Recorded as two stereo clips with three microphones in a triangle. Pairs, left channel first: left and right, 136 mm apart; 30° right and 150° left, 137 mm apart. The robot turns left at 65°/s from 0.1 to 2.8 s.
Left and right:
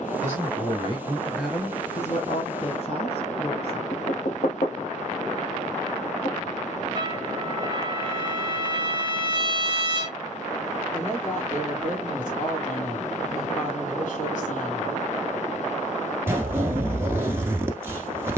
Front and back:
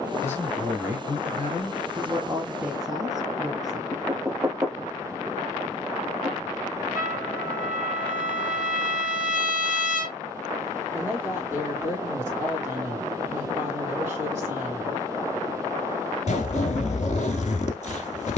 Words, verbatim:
Isn't that right, Uncle Adam? They all get sauce with some. When they got there, Brittany was all down. My father never showed a sign of it.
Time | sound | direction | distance
0.2 | a man speaking | 95° right | 2.5 m
2.0 | a woman speaking | 115° left | 1.8 m
3.9 | knocking | 80° left | 2.5 m
7.0 | a trumpet | 35° right | 0.9 m
10.9 | a woman speaking | 85° left | 4 m
16.3 | a zipper | 20° right | 1.3 m